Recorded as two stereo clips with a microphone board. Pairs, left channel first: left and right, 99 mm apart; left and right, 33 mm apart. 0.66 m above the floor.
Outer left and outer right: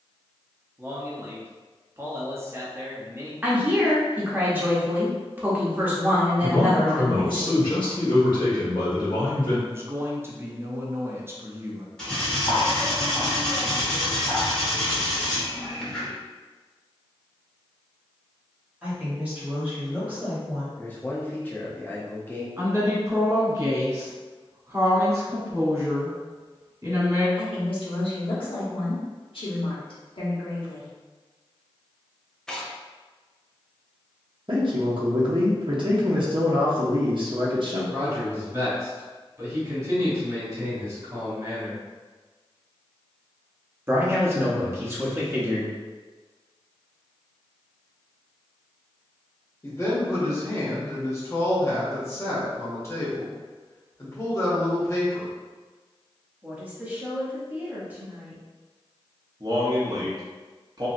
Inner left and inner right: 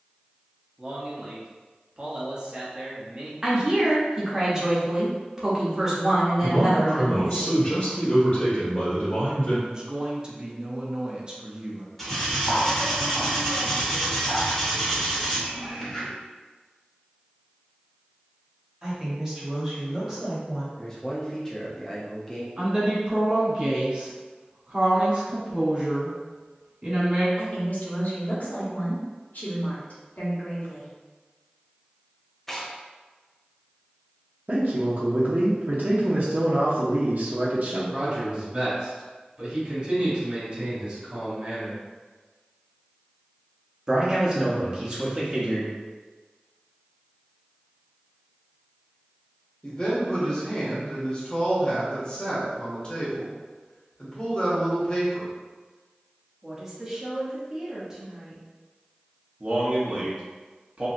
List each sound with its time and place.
0.8 s a man speaking: 30° right (ahead or behind), 0.8 m
3.4 s a woman speaking: 20° right (ahead or behind), 0.9 m
6.4 s a man speaking: 40° left (ahead or behind), 1.3 m
9.7 s a man speaking: 25° right (ahead or behind), 0.6 m
12.0 s cutlery clinking: 5° left (ahead or behind), 1.0 m
18.8 s a woman speaking: 15° right (ahead or behind), 1.6 m
20.8 s a man speaking: 20° left (ahead or behind), 0.7 m
22.6 s a woman speaking: 35° right (ahead or behind), 1.5 m
27.4 s a woman speaking: 60° left (ahead or behind), 1.1 m
32.5 s tearing paper: 5° left (ahead or behind), 0.6 m
34.5 s a man speaking: 55° right (ahead or behind), 0.8 m
37.9 s a man speaking: 35° right (ahead or behind), 1.5 m
43.9 s a man speaking: 25° right (ahead or behind), 0.8 m
49.6 s a man speaking: 25° left (ahead or behind), 1.1 m
56.4 s a woman speaking: 15° right (ahead or behind), 1.0 m
59.4 s a man speaking: 40° right (ahead or behind), 0.8 m